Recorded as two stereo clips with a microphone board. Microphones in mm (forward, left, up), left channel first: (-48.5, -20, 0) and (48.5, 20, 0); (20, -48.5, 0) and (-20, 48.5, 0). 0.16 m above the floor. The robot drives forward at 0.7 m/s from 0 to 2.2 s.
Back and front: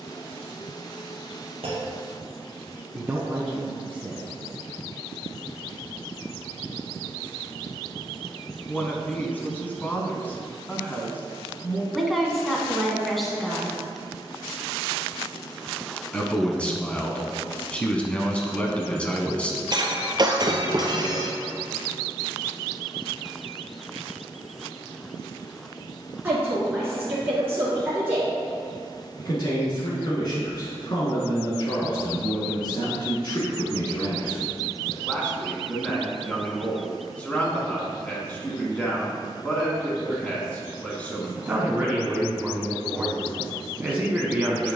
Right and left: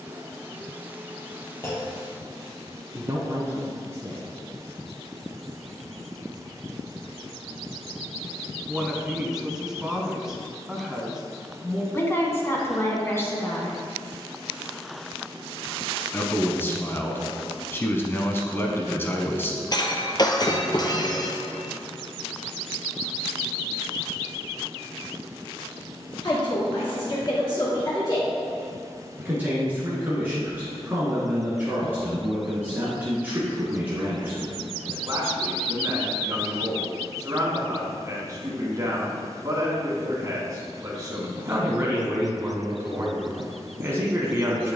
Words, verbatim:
They don't like it, he said. One of these was his father's, a house. Wingard stopped to light a fresh cigar. Ethelwyn smiled. She was now as collected as I was. I told my sister Phyllis so the other day. Containing three commissioners, prominent men of Charleston who have been sent to treat with Major Anderson. Lastly, the men, young and old, surround the hut and, stooping down, butt end into their heads like so many. How the ready and waiting for me look forward, as eager to be on the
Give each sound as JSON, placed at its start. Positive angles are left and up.
{"t": 1.6, "sound": "a clunk", "azimuth_deg": 0, "distance_m": 2.0}
{"t": 2.9, "sound": "a man speaking", "azimuth_deg": 80, "distance_m": 1.3}
{"t": 8.7, "sound": "a woman speaking", "azimuth_deg": -175, "distance_m": 1.1}
{"t": 11.9, "sound": "a woman speaking", "azimuth_deg": -70, "distance_m": 1.4}
{"t": 16.1, "sound": "a man speaking", "azimuth_deg": -95, "distance_m": 1.1}
{"t": 19.7, "sound": "breaking glass", "azimuth_deg": -20, "distance_m": 0.9}
{"t": 26.2, "sound": "a woman speaking", "azimuth_deg": -45, "distance_m": 2.5}
{"t": 29.2, "sound": "a man speaking", "azimuth_deg": 175, "distance_m": 1.7}
{"t": 35.1, "sound": "a man speaking", "azimuth_deg": 135, "distance_m": 1.8}
{"t": 41.4, "sound": "a man speaking", "azimuth_deg": 85, "distance_m": 1.1}